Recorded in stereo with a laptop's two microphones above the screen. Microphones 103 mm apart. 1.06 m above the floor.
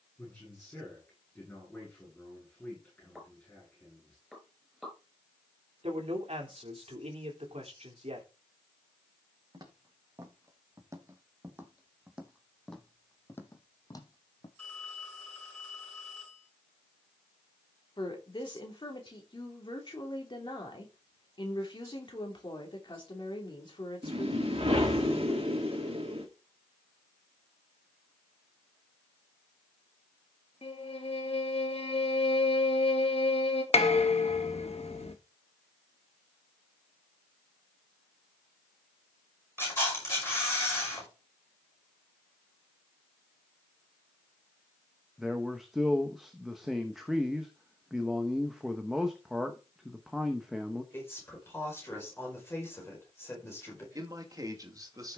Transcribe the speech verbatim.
But Genseric did not wait for the Roman fleet to come and attack him. There were no answers to any of the questions yet. For this infirmity you virtually deny in refusing to employ the customary means for its relief. There were still the same trees, belonging for the most part to the pine family. It's preposterous on the face of it, said Mister B. In my cages, the same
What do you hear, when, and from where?
0.2 s a man speaking: 15° left (ahead or behind), 9.5 m
3.1 s a pop: centre (ahead or behind), 6 m
5.8 s a man speaking: 80° right, 3 m
9.5 s footsteps: 40° right (ahead or behind), 3.5 m; by 14.5 s 45° left (ahead or behind), 2 m
14.6 s a phone ringing: 15° left (ahead or behind), 9.5 m
18.0 s a woman speaking: 50° left (ahead or behind), 3 m
24.0 s a whoosh: 70° right (ahead or behind), 3 m
30.6 s a violin: 70° left (ahead or behind), 2 m
33.7 s dishes clattering: 75° left (ahead or behind), 1.1 m
39.6 s a camera shutter: 25° left (ahead or behind), 5.5 m
45.2 s a man speaking: 5° right (ahead or behind), 0.9 m
50.9 s a woman speaking: 25° left (ahead or behind), 4.5 m
54.0 s a man speaking: 35° right (ahead or behind), 1.8 m